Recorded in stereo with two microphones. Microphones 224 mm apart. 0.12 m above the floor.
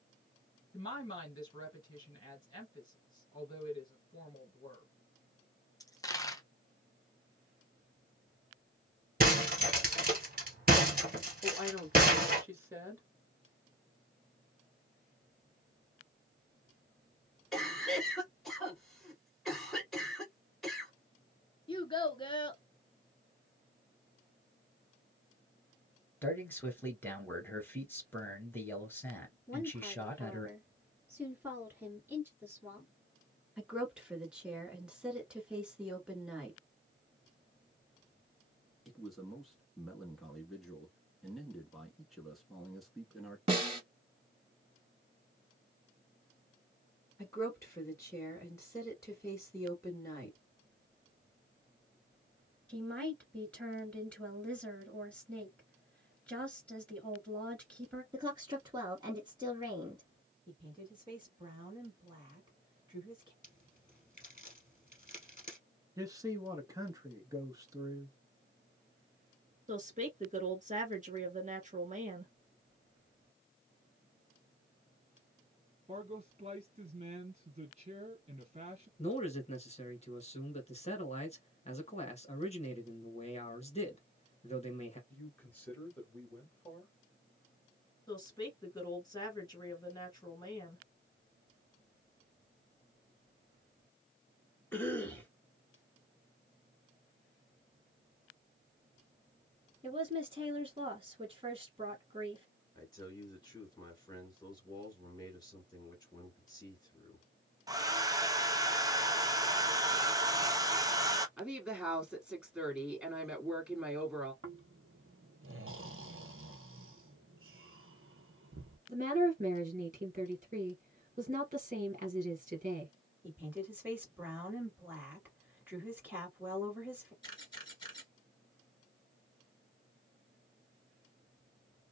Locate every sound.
0.7 s a woman speaking: 20° left (ahead or behind), 1.9 m
5.8 s a dropped coin: 15° left (ahead or behind), 0.6 m
9.2 s breaking glass: 40° right (ahead or behind), 1.4 m
11.4 s a woman speaking: 10° right (ahead or behind), 1.5 m
17.5 s a cough: centre (ahead or behind), 1.7 m
21.7 s a child speaking: 20° left (ahead or behind), 0.7 m
26.2 s a man speaking: 10° left (ahead or behind), 1.5 m
29.5 s a woman speaking: 10° right (ahead or behind), 1.9 m
33.6 s a woman speaking: 5° right (ahead or behind), 1.5 m
38.9 s a man speaking: centre (ahead or behind), 1.1 m
43.5 s a snare drum: 25° right (ahead or behind), 2.0 m
47.2 s a woman speaking: 15° left (ahead or behind), 1.7 m
52.7 s a woman speaking: 5° left (ahead or behind), 1.8 m
58.1 s a woman speaking: 20° right (ahead or behind), 1.3 m
60.5 s a woman speaking: 20° right (ahead or behind), 1.6 m
63.4 s a crack: 35° left (ahead or behind), 1.4 m
66.0 s a man speaking: 15° right (ahead or behind), 1.0 m
69.7 s a woman speaking: 35° right (ahead or behind), 1.4 m
75.9 s a man speaking: 30° right (ahead or behind), 2 m
79.0 s a man speaking: 30° left (ahead or behind), 1.2 m
85.1 s a man speaking: 10° left (ahead or behind), 1.7 m
88.1 s a woman speaking: 20° left (ahead or behind), 1.9 m
94.7 s a cough: 10° left (ahead or behind), 1.4 m
99.8 s a woman speaking: 25° right (ahead or behind), 1.4 m
102.8 s a man speaking: 20° left (ahead or behind), 1.8 m
107.7 s a hair dryer: 15° right (ahead or behind), 0.5 m
111.4 s a woman speaking: 5° right (ahead or behind), 1.7 m
114.4 s snoring: 70° right (ahead or behind), 0.7 m
118.9 s a woman speaking: 35° right (ahead or behind), 1.7 m
123.2 s a woman speaking: 10° right (ahead or behind), 1.8 m
127.2 s a camera shutter: 20° left (ahead or behind), 1.7 m